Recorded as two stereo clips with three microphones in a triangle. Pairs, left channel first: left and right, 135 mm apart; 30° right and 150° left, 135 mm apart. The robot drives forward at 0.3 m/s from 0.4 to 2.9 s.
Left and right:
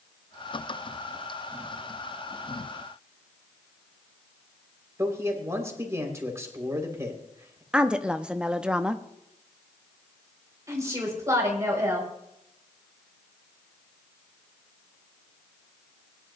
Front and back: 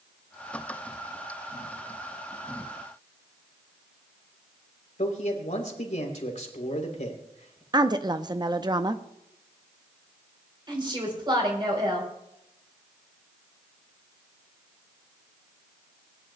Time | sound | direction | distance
5.0 | a man speaking | 25° right | 2.5 m
7.7 | a woman speaking | 170° right | 0.6 m
10.7 | a woman speaking | 155° right | 3.5 m